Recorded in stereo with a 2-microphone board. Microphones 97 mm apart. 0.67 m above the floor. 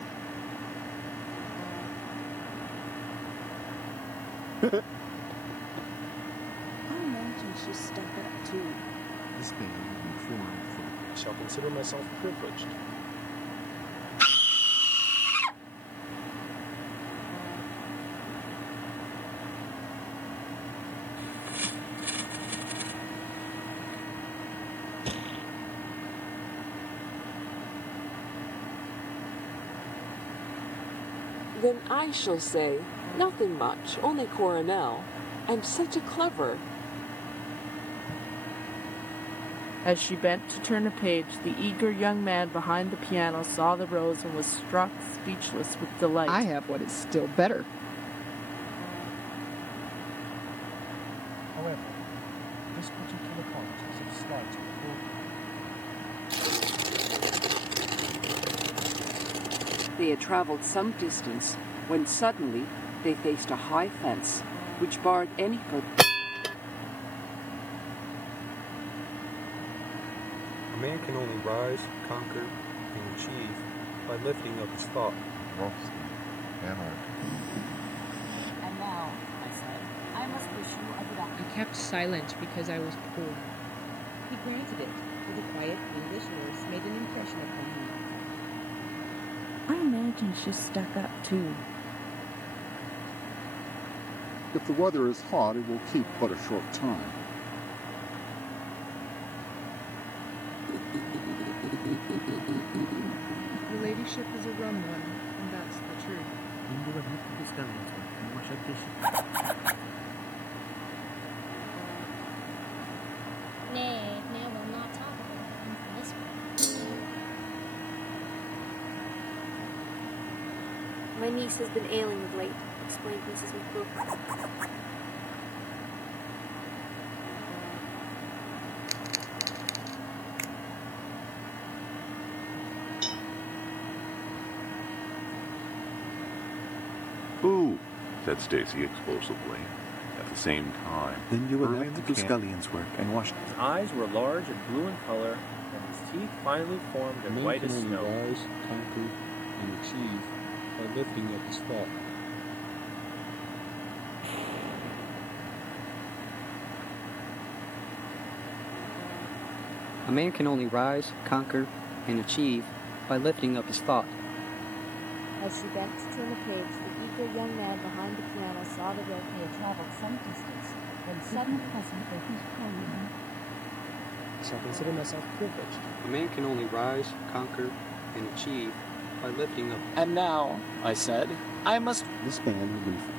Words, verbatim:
I imagine she's stuck up too. This thing will be formed for. I shall consider myself privileged. Then I shall say, nothing much, only Coronel, and such a clever. As she bent to turn a page, the eager young man behind the piano saw the rose and was struck speechless with delight. I have what is still better. However, this particular point is of slight importance. They had traveled some distance when suddenly they faced a high fence which barred any further. A man can only rise, conquer, and achieve by lifting up his thought. Rovsky, anarchy. And now, I said, I must wish you a good afternoon. I kept silent because I was poor. He granted it, for the quiet English voice made an impression upon me. I imagine she's stuck up too. If the weather is hot, it will keep but a short time. Your ladyship is a rum one, and that's the truth. Nay, now we'll not talk about him for this one. My niece has been ailing of late, explained Missus McBrook. Boo, said Stacy explosively. At the same time, then you would have to do Scullion's work and wash. His eyes were large and blue in color, and his teeth finely formed and white as snow. Rise, conquer, and achieve by lifting up his thought. A man can only rise, conquer, and achieve by lifting up his thought. As she bent to turn the page, the eager young man behind the piano saw the road they had traveled some distance, when suddenly present for his poem. I shall consider myself privileged. A man can only rise, conquer, and achieve by lifting up. And now, I said, I must... This band will be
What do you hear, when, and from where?
4.6 s laughter: 40° right (ahead or behind); by 5.9 s 70° right (ahead or behind)
6.9 s a woman speaking: 45° right (ahead or behind)
9.3 s a man speaking: 30° left (ahead or behind)
11.1 s a man speaking: 65° right (ahead or behind)
14.2 s a scream: 20° left (ahead or behind)
21.2 s a bird: 20° right (ahead or behind)
25.1 s a gunshot: 85° right
31.6 s a woman speaking: 55° left (ahead or behind)
38.1 s a thud: 30° left (ahead or behind)
39.9 s a woman speaking: 15° left (ahead or behind)
46.3 s a woman speaking: centre (ahead or behind)
51.6 s a man speaking: 70° right (ahead or behind)
56.3 s tearing paper: 65° right (ahead or behind)
60.0 s a woman speaking: 20° left (ahead or behind)
66.0 s a bell: 5° right (ahead or behind)
70.7 s a man speaking: 25° right (ahead or behind)
75.4 s a man speaking: 10° right (ahead or behind)
77.2 s a toilet flushing: 55° right (ahead or behind)
78.6 s a man speaking: 20° right (ahead or behind)
81.4 s a woman speaking: centre (ahead or behind)
84.3 s a woman speaking: 85° right
89.7 s a woman speaking: 20° right (ahead or behind)
94.5 s a man speaking: 35° left (ahead or behind)
100.7 s a squeak: 75° right (ahead or behind)
103.7 s a woman speaking: 10° right (ahead or behind)
106.7 s a man speaking: 20° left (ahead or behind)
109.0 s a zipper: 20° right (ahead or behind)
113.7 s a woman speaking: 75° right (ahead or behind)
116.6 s a clunk: 45° right (ahead or behind)
121.2 s a woman speaking: 20° right (ahead or behind)
124.0 s a zipper: 25° right (ahead or behind)
128.9 s a pop: 35° right (ahead or behind)
130.4 s a finger snap: 30° right (ahead or behind)
133.0 s a cowbell: 10° right (ahead or behind)
137.4 s a man speaking: 15° left (ahead or behind)
141.3 s a man speaking: 25° left (ahead or behind)
143.4 s a man speaking: 20° right (ahead or behind)
147.2 s a man speaking: 65° right (ahead or behind)
154.2 s an explosion: 85° right
160.1 s a man speaking: 15° left (ahead or behind)
165.4 s a woman speaking: 30° right (ahead or behind)
169.3 s a woman speaking: 75° right (ahead or behind)
171.3 s a woman speaking: 60° right (ahead or behind)
174.4 s a man speaking: 45° right (ahead or behind)
176.0 s a man speaking: 10° left (ahead or behind)
180.0 s a man speaking: 5° right (ahead or behind)
182.2 s a man speaking: 45° right (ahead or behind)